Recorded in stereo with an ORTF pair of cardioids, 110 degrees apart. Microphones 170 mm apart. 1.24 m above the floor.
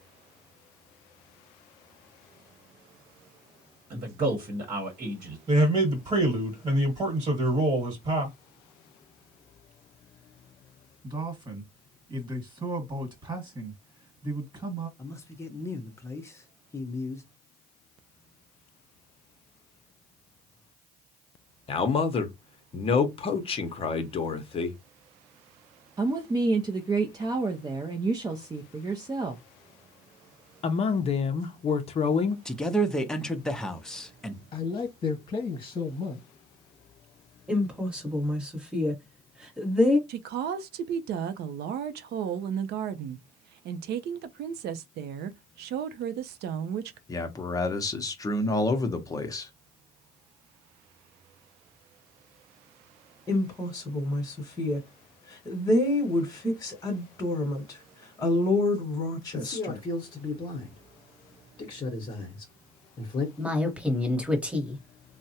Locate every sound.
3.9 s a man speaking: 45° right, 1.1 m
5.5 s a man speaking: 25° right, 1.3 m
11.0 s a man speaking: 25° right, 1.5 m
15.0 s a man speaking: 15° left, 0.6 m
21.7 s a man speaking: 35° left, 0.7 m
26.0 s a woman speaking: 25° right, 0.5 m
30.6 s a woman speaking: 35° left, 0.5 m
32.5 s a man speaking: 5° left, 0.6 m
34.5 s a man speaking: 40° left, 1.2 m
37.5 s a woman speaking: 5° right, 1.2 m
40.1 s a woman speaking: 70° right, 0.5 m
47.1 s a man speaking: 20° left, 0.7 m
53.3 s a woman speaking: 20° left, 1.1 m
59.3 s a man speaking: 30° left, 0.9 m
63.4 s a woman speaking: 5° right, 1.1 m